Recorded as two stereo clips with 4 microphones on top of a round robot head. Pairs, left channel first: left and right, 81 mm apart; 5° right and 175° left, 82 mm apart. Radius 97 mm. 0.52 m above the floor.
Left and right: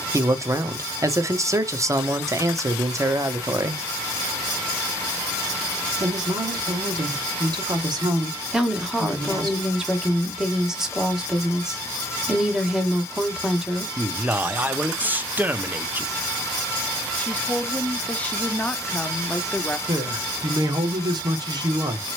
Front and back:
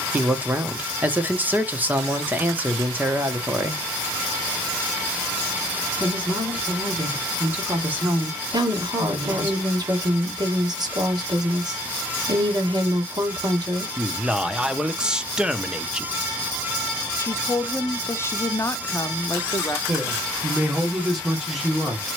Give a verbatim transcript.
He looked round, as if in search of someone to answer the interrogatory. Spent his miles in Oregon and took off his helmet. Found it hard while Indians reckoned digging's a squaw's business. And neither him nor corn planter. You lie, I will exterminate you. She told him that she did not come like the rest. Here, you may hold it as much as you like.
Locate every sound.
0.1 s a man speaking: 125° right, 0.9 m
6.0 s a woman speaking: 115° right, 1.9 m
8.5 s a woman speaking: 170° right, 1.6 m
14.0 s a man speaking: 115° right, 0.7 m
17.2 s a woman speaking: 25° left, 0.8 m
19.9 s a man speaking: 100° right, 1.6 m